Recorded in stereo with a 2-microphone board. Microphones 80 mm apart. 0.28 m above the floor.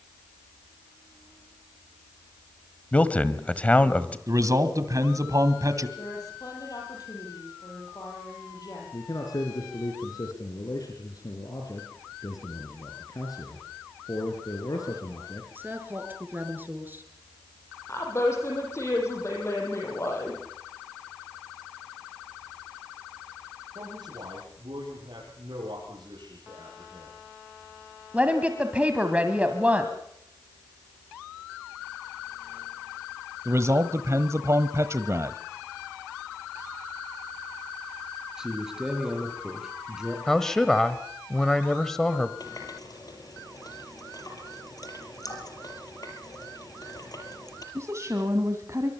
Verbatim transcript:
Milton, a town of The result depends upon Petri. There are splendid opportunities for acquiring You gems. cannot say that this belief consists in a relationship to a single object, based on the law of Cassio, for if there were such an object, Serve hot with lemon sauce. I burst into tears as they led me away. From his wife, William had no opposition to apprehend. Let him get the paper ready at once. The result depends upon Petrograd. She was standing on the porch. Dr- How should I, when I never saw her? Missus Sherwin was cutting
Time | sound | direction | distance
2.9 | a man speaking | 15° left (ahead or behind) | 1.5 m
4.3 | a man speaking | 45° right (ahead or behind) | 2.5 m
6.0 | a woman speaking | 50° left (ahead or behind) | 10 m
8.9 | a man speaking | 50° left (ahead or behind) | 4.5 m
15.6 | a woman speaking | 25° right (ahead or behind) | 5 m
17.9 | a woman speaking | 35° left (ahead or behind) | 9.5 m
23.8 | a man speaking | 75° right (ahead or behind) | 8 m
28.1 | a woman speaking | 15° right (ahead or behind) | 1.7 m
33.5 | a man speaking | 40° right (ahead or behind) | 1.1 m
38.4 | a man speaking | 5° right (ahead or behind) | 6.5 m
40.3 | a man speaking | 5° left (ahead or behind) | 1.2 m
42.4 | a running tap | 50° left (ahead or behind) | 5.5 m
47.8 | a woman speaking | 40° right (ahead or behind) | 2.0 m